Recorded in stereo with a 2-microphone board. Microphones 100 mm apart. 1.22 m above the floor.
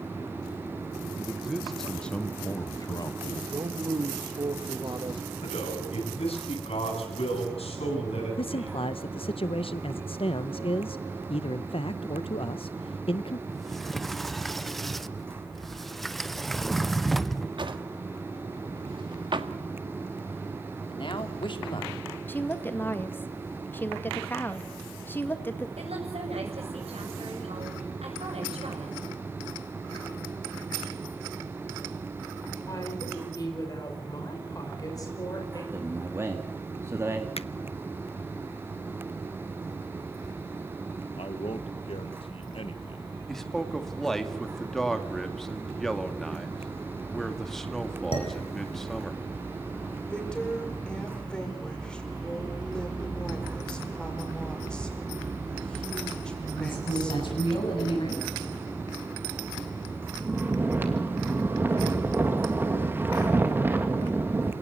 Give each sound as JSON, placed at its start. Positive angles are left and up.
{"t": 1.2, "sound": "a man speaking", "side_deg": -10, "distance_m": 1.3}
{"t": 3.5, "sound": "a man speaking", "side_deg": -50, "distance_m": 2.0}
{"t": 5.4, "sound": "a man speaking", "side_deg": 80, "distance_m": 9.0}
{"t": 8.4, "sound": "a man speaking", "side_deg": 65, "distance_m": 0.6}
{"t": 13.5, "sound": "a sliding door", "side_deg": 0, "distance_m": 0.6}
{"t": 17.6, "sound": "a drawer", "side_deg": -50, "distance_m": 1.6}
{"t": 20.9, "sound": "a man speaking", "side_deg": 55, "distance_m": 3.0}
{"t": 22.3, "sound": "a woman speaking", "side_deg": 20, "distance_m": 1.8}
{"t": 25.8, "sound": "a woman speaking", "side_deg": -85, "distance_m": 7.0}
{"t": 32.7, "sound": "a woman speaking", "side_deg": 40, "distance_m": 6.0}
{"t": 35.7, "sound": "a man speaking", "side_deg": -25, "distance_m": 2.5}
{"t": 37.4, "sound": "a finger snap", "side_deg": 85, "distance_m": 0.7}
{"t": 41.2, "sound": "a man speaking", "side_deg": 65, "distance_m": 1.6}
{"t": 43.3, "sound": "a man speaking", "side_deg": 5, "distance_m": 2.0}
{"t": 48.1, "sound": "dishes clattering", "side_deg": 80, "distance_m": 4.0}
{"t": 50.1, "sound": "a woman speaking", "side_deg": 10, "distance_m": 5.0}
{"t": 56.6, "sound": "a woman speaking", "side_deg": 50, "distance_m": 9.0}
{"t": 60.2, "sound": "snoring", "side_deg": -20, "distance_m": 2.0}